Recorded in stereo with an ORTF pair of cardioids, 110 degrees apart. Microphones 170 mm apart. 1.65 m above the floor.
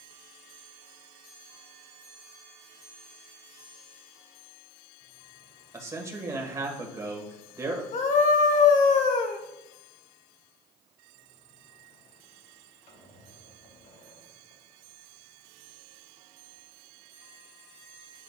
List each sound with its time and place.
5.7 s a man speaking: 15° right, 1.7 m
7.9 s a scream: 50° left, 1.1 m
12.9 s a squeak: 65° left, 3 m